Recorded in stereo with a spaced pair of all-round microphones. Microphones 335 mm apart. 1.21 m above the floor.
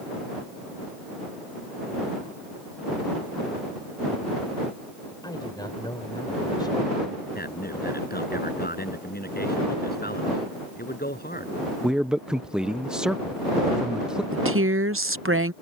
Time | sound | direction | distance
5.2 | a man speaking | 10° left (ahead or behind) | ?
7.3 | a man speaking | 30° left (ahead or behind) | ?
11.8 | a man speaking | 5° right (ahead or behind) | ?
14.3 | a woman speaking | 40° right (ahead or behind) | ?